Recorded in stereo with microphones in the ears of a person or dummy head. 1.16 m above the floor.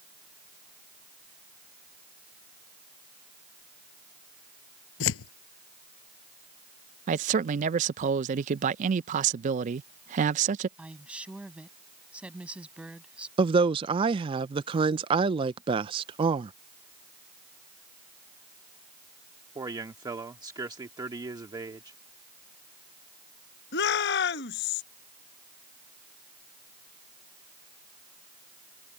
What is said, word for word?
I had certainly never supposed that he could by any possibility have such a... I am sure of it, said Missus Bird. Of those I have, the kinds I like best are. Poor young fellow, scarcely thirty years of age. Loose!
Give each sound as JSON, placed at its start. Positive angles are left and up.
{"t": 5.0, "sound": "tearing paper", "side_deg": 80}
{"t": 7.1, "sound": "a man speaking", "side_deg": -40}
{"t": 10.8, "sound": "a woman speaking", "side_deg": -5}
{"t": 13.4, "sound": "a woman speaking", "side_deg": -30}
{"t": 19.6, "sound": "a man speaking", "side_deg": -20}
{"t": 23.7, "sound": "a shout", "side_deg": 70}